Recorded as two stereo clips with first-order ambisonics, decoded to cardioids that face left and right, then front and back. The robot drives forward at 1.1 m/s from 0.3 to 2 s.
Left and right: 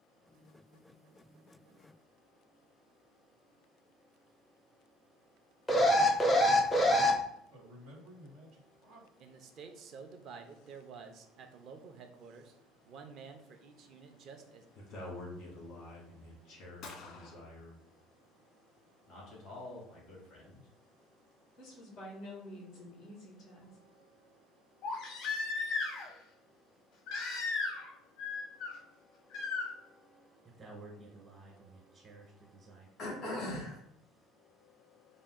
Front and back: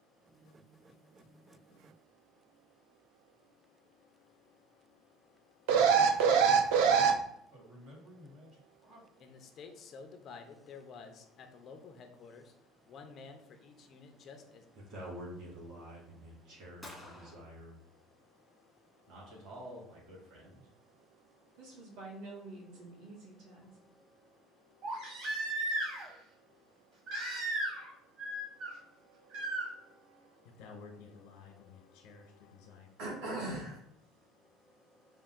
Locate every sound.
5.7 s an alarm: 175° left, 0.5 m
7.5 s a man speaking: 135° right, 1.6 m
9.2 s a man speaking: 50° right, 0.6 m
14.8 s a man speaking: 140° left, 2.5 m
16.8 s a gunshot: 95° left, 0.8 m
19.1 s a man speaking: 150° left, 2.5 m
21.6 s a woman speaking: 165° left, 1.9 m
24.8 s a baby crying: 140° left, 1.4 m
30.4 s a man speaking: 20° right, 1.0 m
33.0 s throat clearing: 160° left, 2.5 m